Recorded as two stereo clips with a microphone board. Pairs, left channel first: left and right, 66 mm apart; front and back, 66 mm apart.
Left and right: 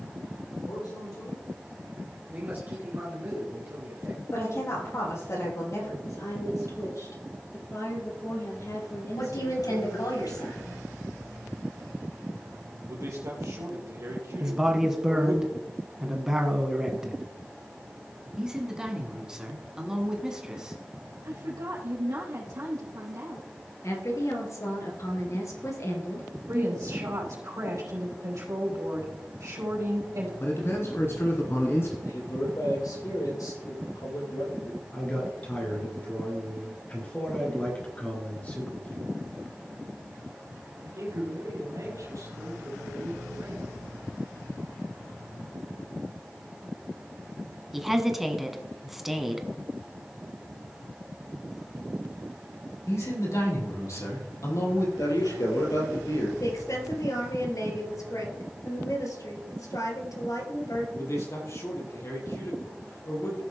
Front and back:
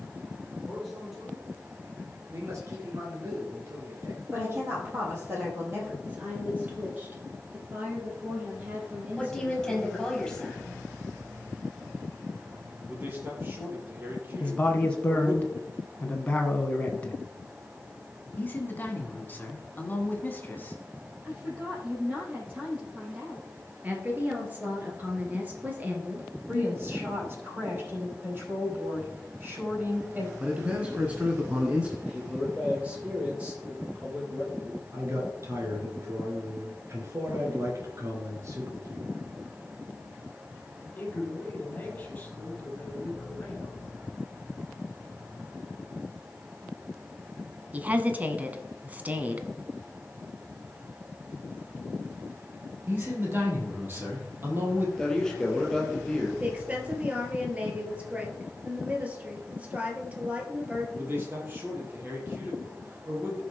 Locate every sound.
0.7 s a man speaking: 90° left, 4 m
2.3 s a man speaking: 150° right, 2.5 m
4.3 s a woman speaking: 125° left, 5.5 m
6.0 s a woman speaking: 115° left, 4.5 m
9.2 s a woman speaking: 85° left, 4.5 m
12.9 s a man speaking: 125° right, 4 m
14.4 s a man speaking: 25° right, 1.1 m
18.4 s a man speaking: 20° right, 1.7 m
21.2 s a woman speaking: 115° right, 3.5 m
23.8 s a woman speaking: 120° left, 3 m
26.5 s a woman speaking: 120° right, 5 m
30.4 s a man speaking: 120° left, 1.5 m
32.0 s a man speaking: 110° left, 5 m
34.9 s a man speaking: 150° left, 3 m
41.0 s a man speaking: 65° right, 4 m
47.7 s a woman speaking: 175° right, 1.1 m
52.9 s a man speaking: 125° left, 4 m
55.0 s a man speaking: 80° left, 5.5 m
56.4 s a woman speaking: 115° left, 3 m
61.0 s a man speaking: 125° left, 4.5 m